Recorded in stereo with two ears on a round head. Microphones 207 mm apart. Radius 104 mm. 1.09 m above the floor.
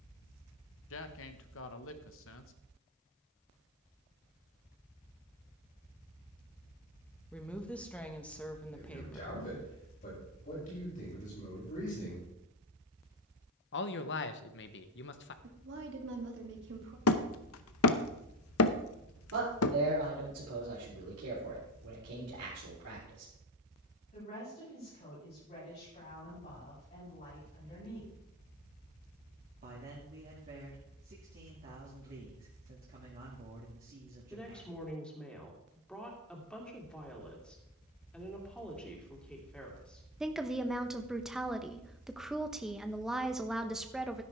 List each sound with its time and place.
0.9 s a man speaking: 65° left (ahead or behind), 1.0 m
7.3 s a woman speaking: 5° left (ahead or behind), 1.4 m
8.8 s a man speaking: 35° left (ahead or behind), 6.5 m
13.7 s a man speaking: 55° left (ahead or behind), 0.9 m
15.4 s a woman speaking: 55° right (ahead or behind), 2.5 m
17.1 s hammering: 65° left (ahead or behind), 0.7 m
19.3 s a man speaking: 75° right (ahead or behind), 3.5 m
24.1 s a woman speaking: 30° left (ahead or behind), 7.5 m
29.6 s a man speaking: 40° right (ahead or behind), 2 m
34.3 s a woman speaking: 5° left (ahead or behind), 2.5 m
40.2 s a woman speaking: centre (ahead or behind), 0.8 m